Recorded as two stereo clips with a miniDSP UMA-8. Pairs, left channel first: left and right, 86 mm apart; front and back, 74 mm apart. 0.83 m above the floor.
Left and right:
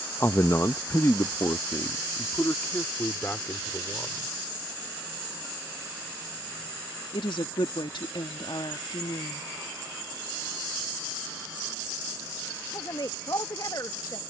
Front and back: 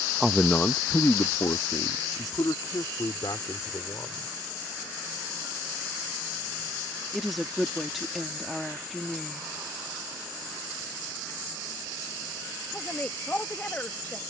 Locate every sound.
0.2 s a man speaking: 105° left; by 4.3 s 20° left
7.1 s a woman speaking: 90° left
12.7 s a woman speaking: 65° left